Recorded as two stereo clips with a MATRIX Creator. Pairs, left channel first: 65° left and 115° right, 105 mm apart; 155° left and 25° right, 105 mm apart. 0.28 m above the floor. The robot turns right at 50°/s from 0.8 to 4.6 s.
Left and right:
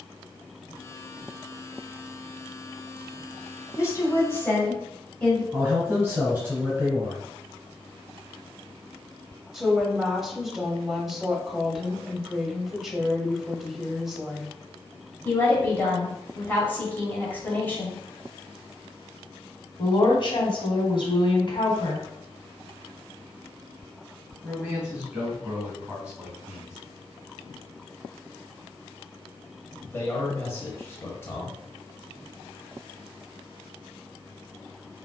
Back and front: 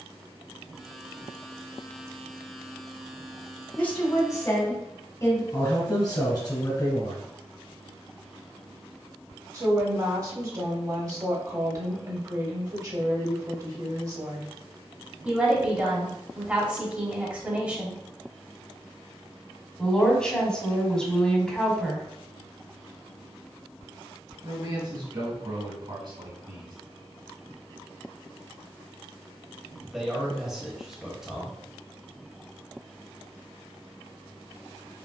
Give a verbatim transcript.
Mister Wood said, in, "I'll help themselves to what they want." So when Mass was done, Lancelot called him and prayed him for charity for to hear his life. He let it be done, without seeking an explanation. The Lord Chancellor was William Cowper. Romances don't grow in parks like these. They are a message, spoke Tom.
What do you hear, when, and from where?
3.8 s a woman speaking: 95° left, 1.7 m; by 5.4 s 135° left, 1.7 m
5.5 s a man speaking: 175° right, 1.3 m
9.5 s a woman speaking: 25° right, 1.1 m
15.2 s a woman speaking: 30° left, 1.5 m
19.8 s a woman speaking: 75° left, 1.6 m
24.4 s a man speaking: 35° right, 2 m
29.8 s a man speaking: 60° left, 1.1 m